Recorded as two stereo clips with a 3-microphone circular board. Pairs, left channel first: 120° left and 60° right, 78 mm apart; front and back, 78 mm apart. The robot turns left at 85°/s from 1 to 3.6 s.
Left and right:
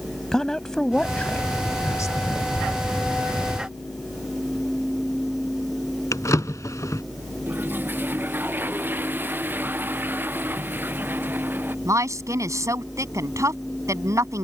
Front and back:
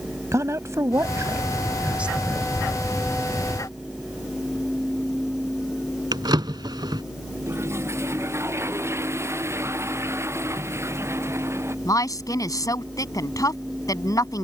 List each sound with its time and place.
0.3 s a woman speaking: 160° right; by 2.5 s 70° left
6.1 s a drawer: 165° left
7.5 s a toilet flushing: 125° right
11.8 s a woman speaking: 25° right